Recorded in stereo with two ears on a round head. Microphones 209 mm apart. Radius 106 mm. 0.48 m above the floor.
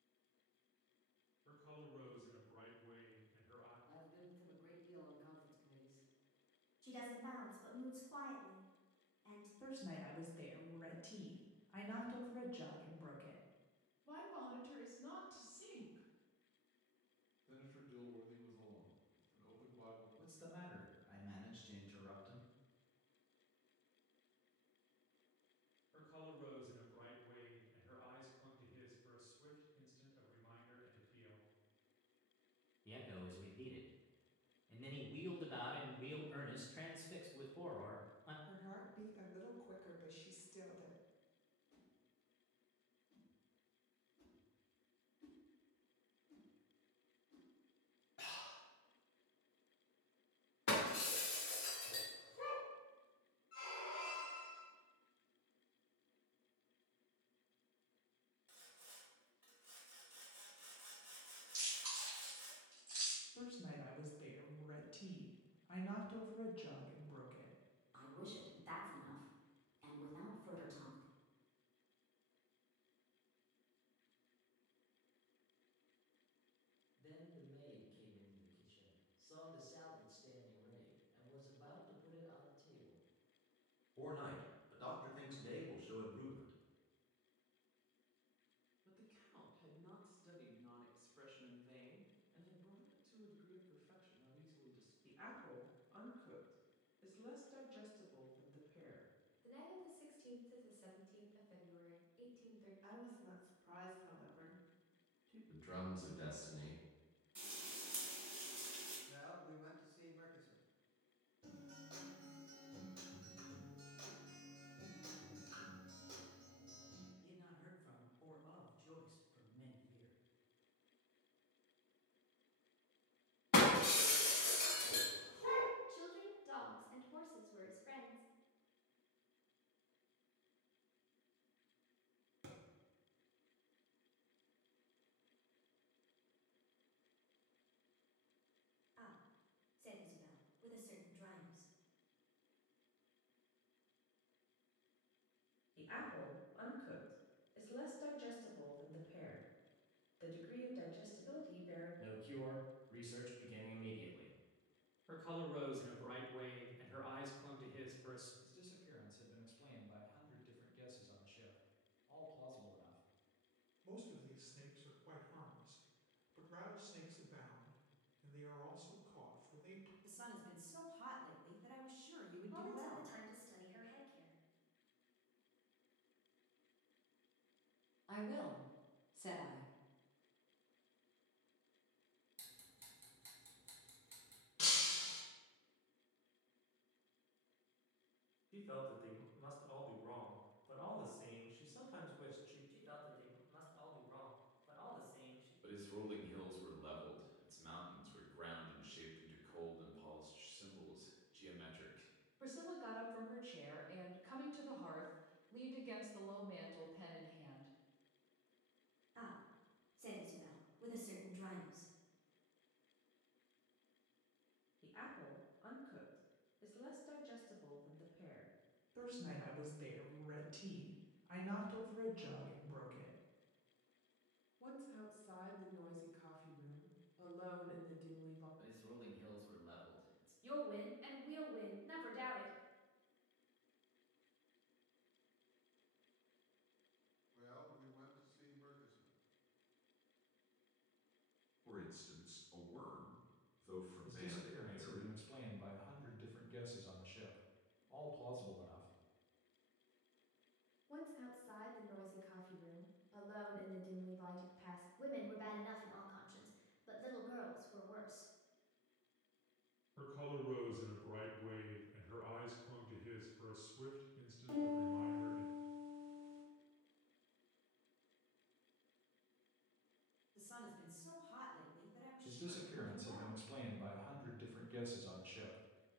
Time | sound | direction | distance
1.4 | a man speaking | 25° left (ahead or behind) | 1.4 m
3.9 | a man speaking | 40° left (ahead or behind) | 1.0 m
6.8 | a woman speaking | 20° left (ahead or behind) | 1.4 m
9.6 | a woman speaking | 10° left (ahead or behind) | 0.8 m
14.1 | a woman speaking | 10° left (ahead or behind) | 1.7 m
17.5 | a man speaking | 20° left (ahead or behind) | 1.2 m
20.2 | a man speaking | 5° left (ahead or behind) | 1.0 m
25.9 | a man speaking | 15° left (ahead or behind) | 1.9 m
32.9 | a man speaking | 10° left (ahead or behind) | 0.7 m
38.4 | a woman speaking | 30° left (ahead or behind) | 0.8 m
41.7 | a whoosh | 45° left (ahead or behind) | 1.2 m
48.2 | breathing | 50° left (ahead or behind) | 0.9 m
50.7 | breaking glass | 55° left (ahead or behind) | 0.8 m
53.5 | a squeak | 35° left (ahead or behind) | 0.9 m
58.5 | sawing | 10° right (ahead or behind) | 1.5 m
61.5 | chewing | 15° right (ahead or behind) | 1.7 m
63.4 | a woman speaking | 25° left (ahead or behind) | 0.8 m
67.9 | a woman speaking | 15° right (ahead or behind) | 1.7 m
77.0 | a man speaking | 15° left (ahead or behind) | 1.5 m
84.0 | a man speaking | 20° left (ahead or behind) | 1.2 m
88.8 | a woman speaking | 5° right (ahead or behind) | 1.1 m
95.0 | a woman speaking | 5° right (ahead or behind) | 1.6 m
99.4 | a woman speaking | 25° left (ahead or behind) | 1.5 m
102.8 | a woman speaking | 30° right (ahead or behind) | 1.5 m
105.5 | a man speaking | 20° left (ahead or behind) | 0.9 m
107.3 | frying | 10° right (ahead or behind) | 1.4 m
109.1 | a man speaking | 30° left (ahead or behind) | 1.4 m
111.4 | a guitar | 25° right (ahead or behind) | 1.8 m
117.2 | a man speaking | 20° left (ahead or behind) | 1.3 m
123.5 | breaking glass | 40° left (ahead or behind) | 0.9 m
125.9 | a woman speaking | 40° left (ahead or behind) | 1.1 m
132.4 | a thud | 45° right (ahead or behind) | 0.7 m
139.0 | a woman speaking | 10° left (ahead or behind) | 1.8 m
145.8 | a woman speaking | 35° left (ahead or behind) | 1.7 m
152.0 | a man speaking | 20° left (ahead or behind) | 0.9 m
155.1 | a man speaking | centre (ahead or behind) | 1.2 m
158.4 | a man speaking | 35° left (ahead or behind) | 0.9 m
163.8 | a man speaking | 35° right (ahead or behind) | 1.2 m
170.0 | a woman speaking | 35° right (ahead or behind) | 0.8 m
172.5 | a woman speaking | 25° right (ahead or behind) | 1.5 m
178.1 | a woman speaking | 20° left (ahead or behind) | 0.8 m
182.4 | ticking | 10° right (ahead or behind) | 1.0 m
184.6 | breaking glass | 25° left (ahead or behind) | 0.6 m
188.5 | a man speaking | 30° left (ahead or behind) | 0.9 m
192.7 | a man speaking | 25° right (ahead or behind) | 1.5 m
195.6 | a man speaking | 30° right (ahead or behind) | 1.1 m
202.4 | a woman speaking | 15° right (ahead or behind) | 1.9 m
209.2 | a woman speaking | 25° right (ahead or behind) | 1.1 m
214.8 | a woman speaking | 15° left (ahead or behind) | 0.7 m
218.9 | a woman speaking | 35° right (ahead or behind) | 1.0 m
224.6 | a woman speaking | 30° left (ahead or behind) | 0.8 m
228.6 | a man speaking | 10° right (ahead or behind) | 1.6 m
230.4 | a woman speaking | 10° right (ahead or behind) | 1.1 m
237.3 | a man speaking | 5° right (ahead or behind) | 1.5 m
241.7 | a man speaking | 10° left (ahead or behind) | 1.3 m
244.1 | a man speaking | 10° left (ahead or behind) | 0.8 m
250.9 | a woman speaking | 15° left (ahead or behind) | 1.3 m
255.0 | a woman speaking | 15° left (ahead or behind) | 1.0 m
260.0 | a man speaking | 10° right (ahead or behind) | 2.0 m
264.5 | a piano | 15° left (ahead or behind) | 1.6 m
270.4 | a woman speaking | 30° left (ahead or behind) | 1.3 m
272.2 | a man speaking | 10° right (ahead or behind) | 0.7 m